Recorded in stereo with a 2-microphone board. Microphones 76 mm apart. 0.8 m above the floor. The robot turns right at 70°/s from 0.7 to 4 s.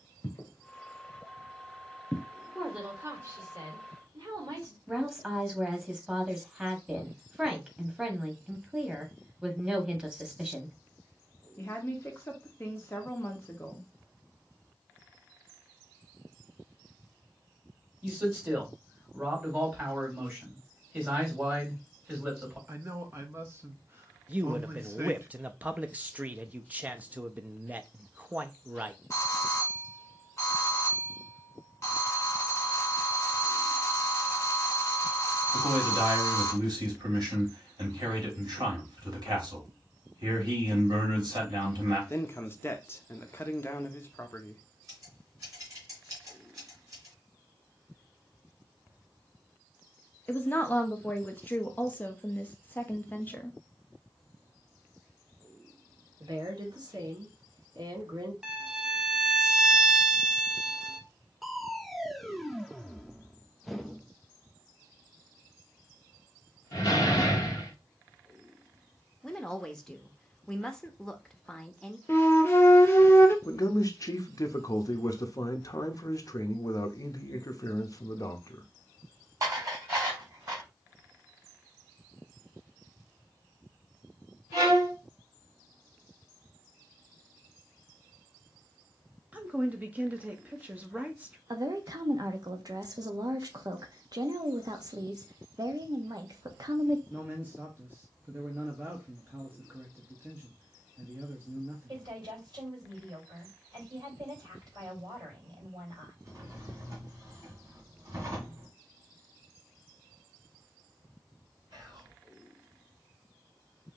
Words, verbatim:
Poor little Cock, she said, and how might Ralph's eyes were as his father's had been, frank and friendly and clear, with no hint of suspicion. "You had me fix up the things several months ago." He stood still, robbed of all power of motion, his eyes wide, his lips apart. "I know I must have... You would have been sick. Whipped in the public street had you chanced to have been met, and quite right." Took away the diary with Lucy's permission and carried it in triumph to the castle. Here he and Bernard sat down to map. Then comes debt and the cutting down of his property. It was not long before he withdrew also from this second venture. The bear did the same, and grinned. Women always do. We mustn't look to find any... Montgomery's chief difficulty was to find time for his training without any interference from the doctor. Going to begin to take pictures right. A very common article of dress was a large cloak, generally without sleeves, varying in length, but commonly... No men stopped us, for there were none about from the Palace of Corrective Detention, and the others knew nothing. His digestion was mediocre, and he had been attacked by a watering in one eye.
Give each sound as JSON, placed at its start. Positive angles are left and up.
{"t": 0.2, "sound": "footsteps", "side_deg": 60, "distance_m": 1.7}
{"t": 2.5, "sound": "a woman speaking", "azimuth_deg": -175, "distance_m": 2.5}
{"t": 4.9, "sound": "a woman speaking", "side_deg": -10, "distance_m": 1.4}
{"t": 11.6, "sound": "a woman speaking", "side_deg": 30, "distance_m": 1.4}
{"t": 18.0, "sound": "a man speaking", "side_deg": -35, "distance_m": 2.5}
{"t": 22.7, "sound": "a man speaking", "side_deg": -35, "distance_m": 0.8}
{"t": 24.3, "sound": "a man speaking", "side_deg": -20, "distance_m": 0.5}
{"t": 29.1, "sound": "a doorbell", "side_deg": 35, "distance_m": 1.9}
{"t": 35.5, "sound": "a man speaking", "side_deg": -70, "distance_m": 3.0}
{"t": 42.1, "sound": "a man speaking", "side_deg": 30, "distance_m": 0.7}
{"t": 44.9, "sound": "scissors", "side_deg": -50, "distance_m": 2.5}
{"t": 50.3, "sound": "a woman speaking", "side_deg": 25, "distance_m": 0.8}
{"t": 56.2, "sound": "a woman speaking", "side_deg": -65, "distance_m": 1.8}
{"t": 58.4, "sound": "a violin", "side_deg": -10, "distance_m": 0.8}
{"t": 61.4, "sound": "crushing", "side_deg": 0, "distance_m": 0.6}
{"t": 66.7, "sound": "a door slam", "side_deg": 50, "distance_m": 1.3}
{"t": 69.2, "sound": "a woman speaking", "side_deg": 10, "distance_m": 0.7}
{"t": 72.1, "sound": "a flute", "side_deg": 35, "distance_m": 0.6}
{"t": 73.5, "sound": "a man speaking", "side_deg": 50, "distance_m": 0.8}
{"t": 79.4, "sound": "dishes clattering", "side_deg": -45, "distance_m": 3.0}
{"t": 84.5, "sound": "a violin", "side_deg": -50, "distance_m": 3.0}
{"t": 89.3, "sound": "a woman speaking", "side_deg": -20, "distance_m": 0.9}
{"t": 91.5, "sound": "a woman speaking", "side_deg": -60, "distance_m": 1.0}
{"t": 97.1, "sound": "a man speaking", "side_deg": -30, "distance_m": 1.0}
{"t": 101.9, "sound": "a woman speaking", "side_deg": -65, "distance_m": 3.0}
{"t": 106.2, "sound": "a drawer", "side_deg": -45, "distance_m": 1.8}
{"t": 111.7, "sound": "whispering", "side_deg": -60, "distance_m": 3.5}